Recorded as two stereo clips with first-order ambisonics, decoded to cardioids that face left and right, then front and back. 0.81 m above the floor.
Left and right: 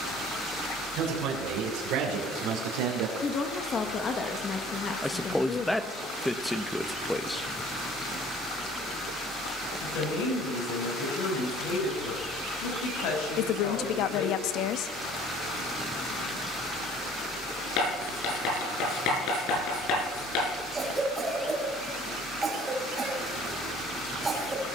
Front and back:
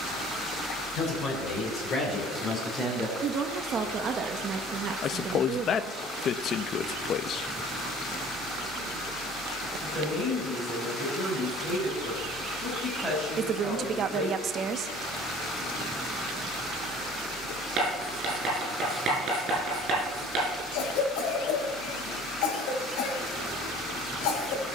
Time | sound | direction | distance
0.9 | a man speaking | 50° right | 3.5 m
3.2 | a woman speaking | 140° left | 1.0 m
5.0 | a man speaking | 5° left | 0.6 m
9.8 | a woman speaking | 80° left | 5.5 m
13.4 | a woman speaking | 125° left | 0.8 m
17.8 | writing | 125° left | 7 m
20.7 | a cough | 10° right | 4.5 m